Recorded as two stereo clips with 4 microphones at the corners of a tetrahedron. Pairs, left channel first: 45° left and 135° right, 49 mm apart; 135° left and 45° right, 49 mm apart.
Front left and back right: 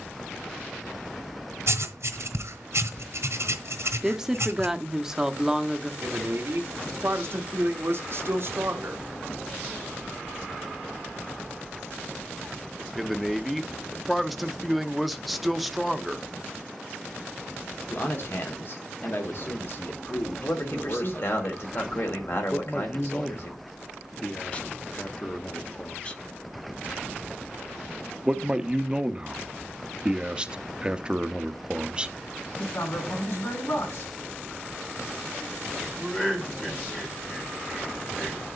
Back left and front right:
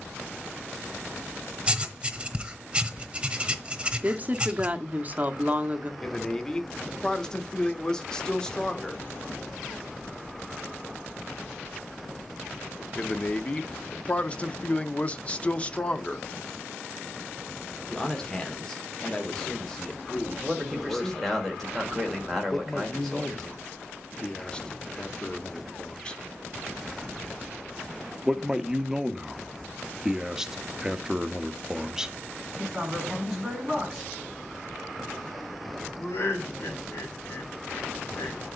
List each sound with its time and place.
1.7 s writing: 115° right, 1.1 m
4.0 s a woman speaking: 65° right, 0.7 m
6.0 s a man speaking: 150° right, 1.0 m
12.9 s a man speaking: 135° left, 0.6 m
17.9 s a man speaking: 60° left, 1.5 m
20.4 s a man speaking: 50° left, 2.5 m
22.5 s a man speaking: 85° left, 0.9 m
28.2 s a man speaking: 110° right, 0.6 m
32.6 s a man speaking: 40° left, 4.5 m
36.0 s laughter: 120° left, 2.5 m